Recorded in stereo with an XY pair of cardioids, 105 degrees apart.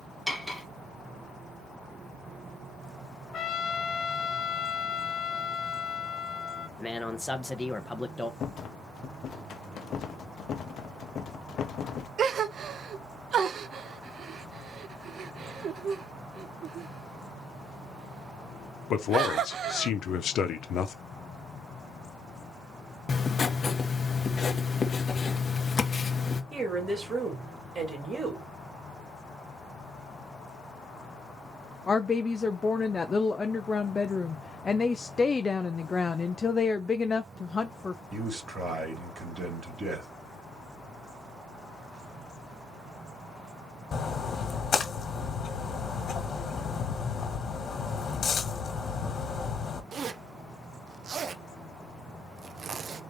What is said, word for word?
Man on subsidy or public dole. But Florence seemed to have studied nothing. Here in this room, and in you. Our babies are born in that little underground bedroom, and they stay down in the ground until they are big enough to hunt for... Youth tried and condemned to death.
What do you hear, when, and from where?
0.3 s cutlery clinking: 10° right, 1.8 m
3.3 s a trumpet: 60° left, 1.4 m
6.8 s a man speaking: 10° left, 1.1 m
8.4 s a rattle: 55° left, 0.8 m
12.2 s a gasp: 55° right, 0.5 m
18.9 s a man speaking: 65° left, 1.0 m
23.1 s writing: 35° left, 1.2 m
26.5 s a woman speaking: 35° right, 2.5 m
31.9 s a woman speaking: 30° left, 0.5 m
38.1 s a man speaking: 45° right, 2.5 m
43.9 s a splash: 50° left, 2.0 m
49.9 s a zipper: 50° right, 0.8 m